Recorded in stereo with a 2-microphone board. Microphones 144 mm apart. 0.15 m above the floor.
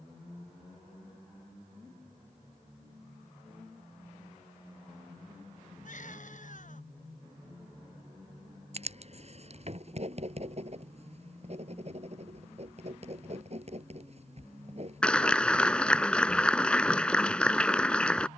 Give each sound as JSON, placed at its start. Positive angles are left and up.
{"t": 5.8, "sound": "a baby crying", "side_deg": 60}
{"t": 8.7, "sound": "writing", "side_deg": -50}
{"t": 15.0, "sound": "a clap", "side_deg": 5}